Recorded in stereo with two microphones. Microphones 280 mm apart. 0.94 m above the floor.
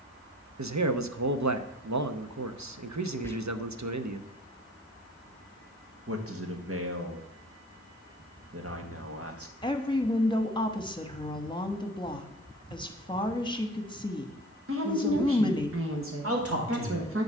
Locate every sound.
0.6 s a man speaking: 80° right, 0.8 m
3.2 s whispering: 10° left (ahead or behind), 0.5 m
6.1 s a man speaking: 55° right (ahead or behind), 1.6 m
9.6 s a woman speaking: 15° left (ahead or behind), 1.2 m
14.7 s a woman speaking: 50° right (ahead or behind), 1.2 m
16.2 s a man speaking: 55° right (ahead or behind), 2.5 m